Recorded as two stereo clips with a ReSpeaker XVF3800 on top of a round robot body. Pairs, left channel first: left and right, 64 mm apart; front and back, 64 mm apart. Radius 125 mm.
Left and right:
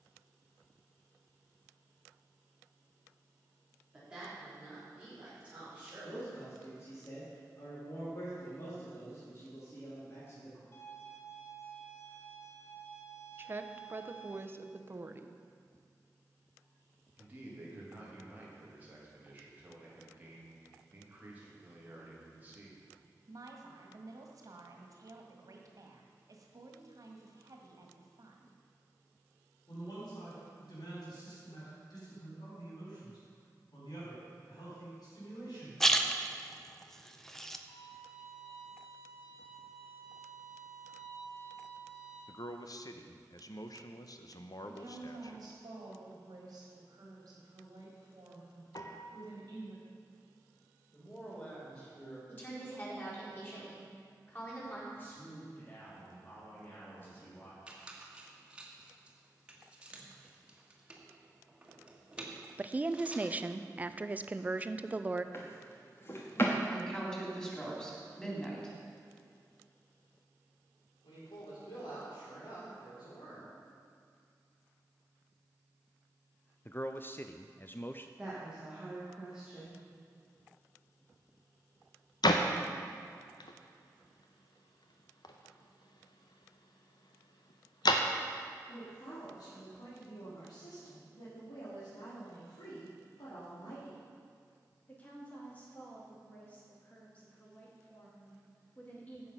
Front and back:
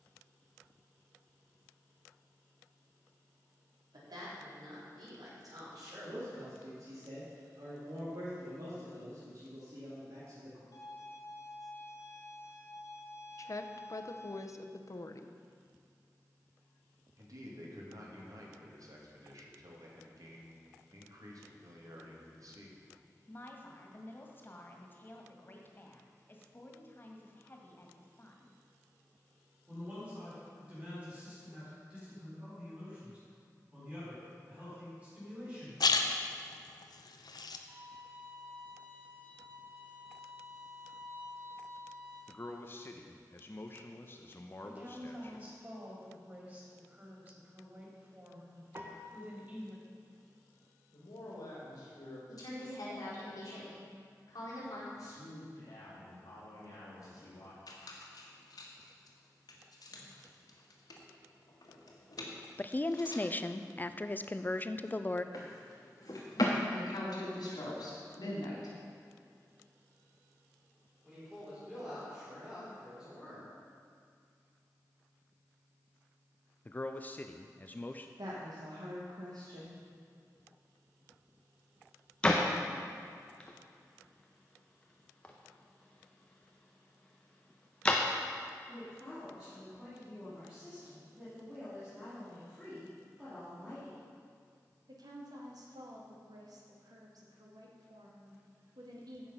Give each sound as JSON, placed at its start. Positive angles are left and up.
{"t": 3.9, "sound": "a woman speaking", "azimuth_deg": -170, "distance_m": 3.5}
{"t": 6.0, "sound": "a man speaking", "azimuth_deg": 140, "distance_m": 2.5}
{"t": 10.7, "sound": "a violin", "azimuth_deg": 40, "distance_m": 1.4}
{"t": 13.4, "sound": "a woman speaking", "azimuth_deg": -35, "distance_m": 0.8}
{"t": 17.2, "sound": "a man speaking", "azimuth_deg": -155, "distance_m": 2.5}
{"t": 23.3, "sound": "a woman speaking", "azimuth_deg": -60, "distance_m": 1.6}
{"t": 29.7, "sound": "a man speaking", "azimuth_deg": 110, "distance_m": 4.5}
{"t": 35.8, "sound": "a splash", "azimuth_deg": 5, "distance_m": 0.7}
{"t": 37.7, "sound": "a violin", "azimuth_deg": 115, "distance_m": 1.1}
{"t": 42.3, "sound": "a man speaking", "azimuth_deg": 60, "distance_m": 0.7}
{"t": 44.6, "sound": "a woman speaking", "azimuth_deg": -120, "distance_m": 3.5}
{"t": 48.8, "sound": "a piano", "azimuth_deg": 125, "distance_m": 0.8}
{"t": 50.9, "sound": "a man speaking", "azimuth_deg": 30, "distance_m": 5.0}
{"t": 52.3, "sound": "a woman speaking", "azimuth_deg": 30, "distance_m": 4.5}
{"t": 54.9, "sound": "a man speaking", "azimuth_deg": 30, "distance_m": 3.5}
{"t": 57.7, "sound": "a squeak", "azimuth_deg": -15, "distance_m": 1.5}
{"t": 62.6, "sound": "a woman speaking", "azimuth_deg": -40, "distance_m": 0.6}
{"t": 65.3, "sound": "a drawer", "azimuth_deg": 40, "distance_m": 0.8}
{"t": 66.7, "sound": "a woman speaking", "azimuth_deg": 10, "distance_m": 3.5}
{"t": 71.0, "sound": "a man speaking", "azimuth_deg": 100, "distance_m": 4.5}
{"t": 76.7, "sound": "a man speaking", "azimuth_deg": 50, "distance_m": 0.6}
{"t": 78.2, "sound": "a woman speaking", "azimuth_deg": -170, "distance_m": 1.6}
{"t": 82.2, "sound": "a door slam", "azimuth_deg": 75, "distance_m": 0.6}
{"t": 88.7, "sound": "a woman speaking", "azimuth_deg": 90, "distance_m": 2.5}
{"t": 94.9, "sound": "a woman speaking", "azimuth_deg": 160, "distance_m": 1.9}